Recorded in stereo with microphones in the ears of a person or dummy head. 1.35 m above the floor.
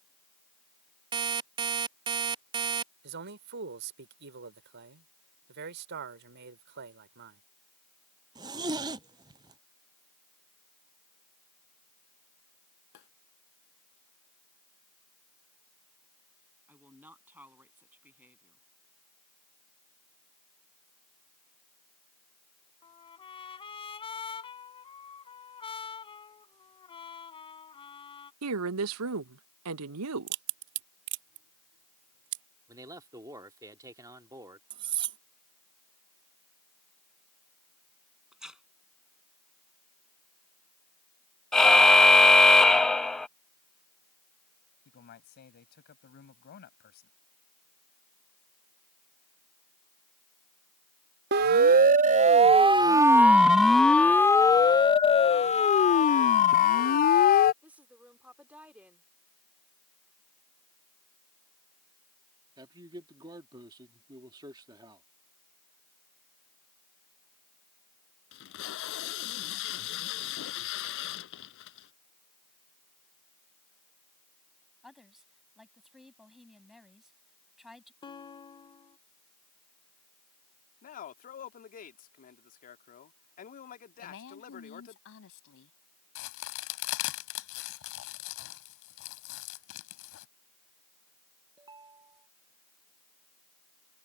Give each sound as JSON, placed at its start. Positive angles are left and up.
{"t": 1.1, "sound": "an alarm clock", "side_deg": -20}
{"t": 3.0, "sound": "a man speaking", "side_deg": -55}
{"t": 8.3, "sound": "a zipper", "side_deg": -15}
{"t": 12.9, "sound": "a pop", "side_deg": 60}
{"t": 16.7, "sound": "a woman speaking", "side_deg": -10}
{"t": 22.8, "sound": "a trumpet", "side_deg": 30}
{"t": 28.4, "sound": "a woman speaking", "side_deg": -75}
{"t": 30.3, "sound": "a crack", "side_deg": -60}
{"t": 32.7, "sound": "a man speaking", "side_deg": -20}
{"t": 34.7, "sound": "cutlery clinking", "side_deg": -25}
{"t": 38.3, "sound": "tearing paper", "side_deg": -5}
{"t": 41.5, "sound": "a car horn", "side_deg": 0}
{"t": 44.9, "sound": "a man speaking", "side_deg": 55}
{"t": 51.3, "sound": "a siren", "side_deg": -50}
{"t": 57.6, "sound": "a woman speaking", "side_deg": -10}
{"t": 62.6, "sound": "a man speaking", "side_deg": -25}
{"t": 68.3, "sound": "tape being pulled", "side_deg": 65}
{"t": 74.8, "sound": "a woman speaking", "side_deg": -5}
{"t": 78.0, "sound": "a guitar", "side_deg": 25}
{"t": 80.8, "sound": "a man speaking", "side_deg": 45}
{"t": 84.0, "sound": "a woman speaking", "side_deg": 70}
{"t": 86.2, "sound": "a crack", "side_deg": 75}
{"t": 91.6, "sound": "a ringtone", "side_deg": -25}